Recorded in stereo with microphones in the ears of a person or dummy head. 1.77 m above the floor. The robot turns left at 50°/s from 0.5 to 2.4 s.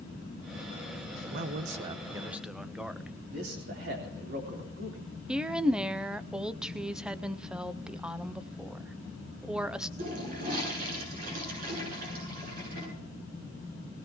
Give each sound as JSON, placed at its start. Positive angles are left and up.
{"t": 1.3, "sound": "a man speaking", "azimuth_deg": -120, "distance_m": 0.8}
{"t": 3.3, "sound": "a man speaking", "side_deg": -65, "distance_m": 3.5}
{"t": 5.3, "sound": "a woman speaking", "side_deg": -10, "distance_m": 0.6}
{"t": 10.0, "sound": "a toilet flushing", "side_deg": -60, "distance_m": 9.5}